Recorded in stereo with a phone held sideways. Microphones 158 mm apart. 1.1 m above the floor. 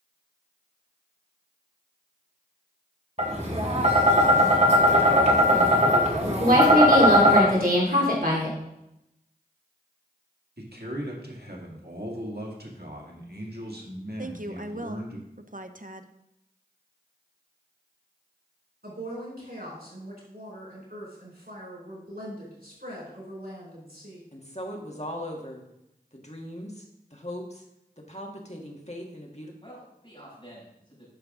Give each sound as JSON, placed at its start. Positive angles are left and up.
{"t": 3.2, "sound": "tapping", "side_deg": -45, "distance_m": 1.5}
{"t": 6.4, "sound": "a woman speaking", "side_deg": -60, "distance_m": 2.5}
{"t": 10.6, "sound": "a man speaking", "side_deg": -85, "distance_m": 2.0}
{"t": 14.2, "sound": "a woman speaking", "side_deg": -55, "distance_m": 0.7}
{"t": 18.8, "sound": "a woman speaking", "side_deg": -75, "distance_m": 4.5}
{"t": 24.3, "sound": "a woman speaking", "side_deg": 45, "distance_m": 1.6}
{"t": 29.6, "sound": "a man speaking", "side_deg": 30, "distance_m": 5.5}